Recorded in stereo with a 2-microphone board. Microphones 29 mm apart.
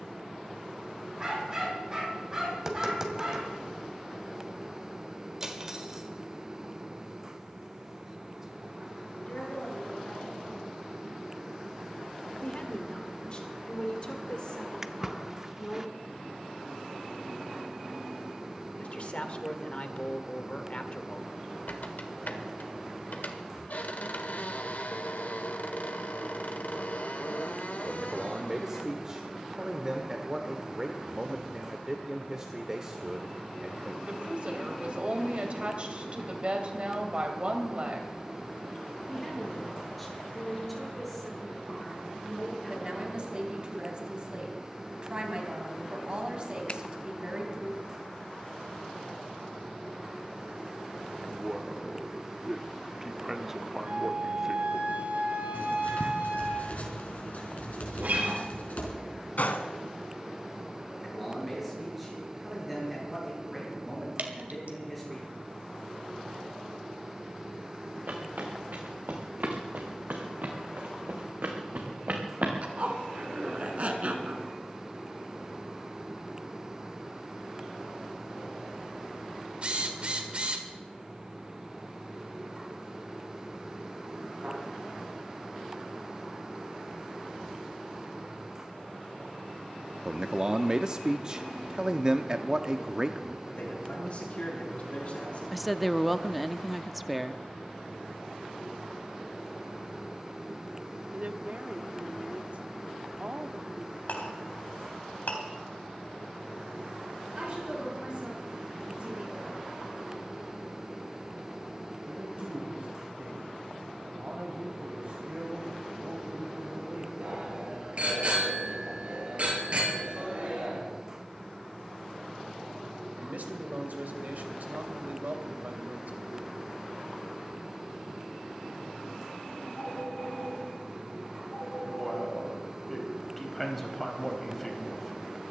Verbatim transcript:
Mister Sapsworth and I bowled over after bowling. Miquelon made a speech telling them at what a great moment in Amphibian history they stood. And the prisoner was only attached to the bed now by one leg. He had no knowledge, and when he took this simple arm, knowing that now I must leave you to rest and sleep. Try, my darling, for all our sakes, to be very prudent. Well, it depends upon what you think of me. Miquelon made a speech telling them at what a great moment in Amphibian history. Miquelon made a speech telling them at what a great they had finally secured him to their satisfaction. I said they were welcome to anything I could spare. They're very convenient. All the I should go look myself and see the Mister Malone's resignation was not only welcomed by the rooms. Well, it depends upon what you think of.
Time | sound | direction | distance
1.2 | a dog barking | 20° right (ahead or behind) | 8 m
2.5 | tapping | 25° right (ahead or behind) | 2 m
5.4 | cutlery clinking | 15° right (ahead or behind) | 1.3 m
9.2 | a woman speaking | 60° left (ahead or behind) | 7.5 m
12.4 | a woman speaking | 40° left (ahead or behind) | 1.9 m
14.8 | a splash | 20° right (ahead or behind) | 0.7 m
18.8 | a man speaking | 40° left (ahead or behind) | 1.8 m
21.7 | a squeak | 65° left (ahead or behind) | 1.7 m
27.9 | a man speaking | 20° right (ahead or behind) | 1.4 m
34.0 | a woman speaking | 40° right (ahead or behind) | 3 m
39.1 | a woman speaking | 5° left (ahead or behind) | 9 m
42.7 | a woman speaking | 35° right (ahead or behind) | 4 m
46.7 | a finger snap | 40° left (ahead or behind) | 0.7 m
51.2 | a man speaking | 15° right (ahead or behind) | 1.1 m
53.8 | a flute | 80° right | 4 m
55.5 | writing | 65° left (ahead or behind) | 4.5 m
57.9 | a guitar | 75° right (ahead or behind) | 5 m
59.4 | a gunshot | 65° left (ahead or behind) | 1.3 m
60.9 | a man speaking | centre (ahead or behind) | 8 m
64.2 | dripping | 65° right (ahead or behind) | 2 m
68.1 | footsteps | 70° right (ahead or behind) | 4 m
72.6 | a zipper | 50° right (ahead or behind) | 2 m
79.6 | a drill | 45° right (ahead or behind) | 2 m
84.4 | a thud | 50° right (ahead or behind) | 9.5 m
90.0 | a man speaking | 25° right (ahead or behind) | 0.7 m
93.4 | a man speaking | 45° left (ahead or behind) | 10 m
95.5 | a woman speaking | 5° right (ahead or behind) | 0.6 m
101.1 | a woman speaking | 50° right (ahead or behind) | 0.9 m
104.1 | a clink | 70° left (ahead or behind) | 3 m
107.3 | a woman speaking | 35° right (ahead or behind) | 9 m
112.1 | a man speaking | 50° right (ahead or behind) | 2.5 m
117.2 | a bicycle bell | 45° right (ahead or behind) | 7 m
123.2 | a man speaking | 70° right (ahead or behind) | 3 m
129.8 | a phone ringing | 55° left (ahead or behind) | 4.5 m
131.8 | a man speaking | 5° left (ahead or behind) | 4 m